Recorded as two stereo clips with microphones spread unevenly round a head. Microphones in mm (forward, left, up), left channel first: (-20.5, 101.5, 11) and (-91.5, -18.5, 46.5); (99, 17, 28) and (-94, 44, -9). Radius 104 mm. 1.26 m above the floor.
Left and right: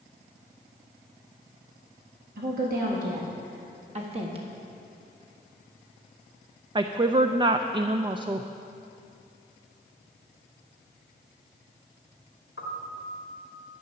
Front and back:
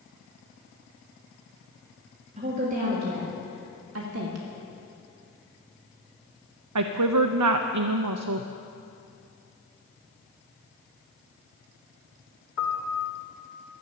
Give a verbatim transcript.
I will go down again, I think. I quivered not in a muscle.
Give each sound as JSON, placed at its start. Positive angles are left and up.
{"t": 2.4, "sound": "a woman speaking", "azimuth_deg": -125, "distance_m": 1.7}
{"t": 6.8, "sound": "a woman speaking", "azimuth_deg": -175, "distance_m": 0.5}
{"t": 12.6, "sound": "a piano", "azimuth_deg": 30, "distance_m": 1.7}